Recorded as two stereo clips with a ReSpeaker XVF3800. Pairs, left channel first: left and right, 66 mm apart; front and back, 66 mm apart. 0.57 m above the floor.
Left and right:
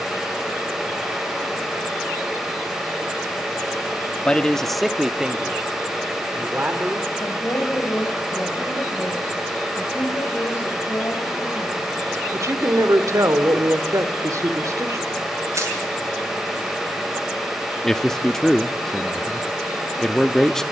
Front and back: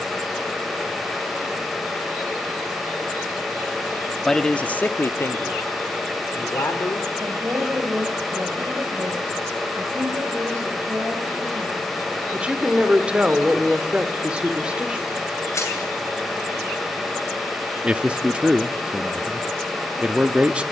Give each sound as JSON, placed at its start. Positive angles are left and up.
{"t": 4.2, "sound": "a man speaking", "azimuth_deg": 75, "distance_m": 0.6}
{"t": 7.2, "sound": "a woman speaking", "azimuth_deg": 135, "distance_m": 3.0}
{"t": 12.3, "sound": "a woman speaking", "azimuth_deg": -110, "distance_m": 1.8}
{"t": 15.5, "sound": "crushing", "azimuth_deg": -45, "distance_m": 8.0}
{"t": 17.8, "sound": "a man speaking", "azimuth_deg": 155, "distance_m": 0.7}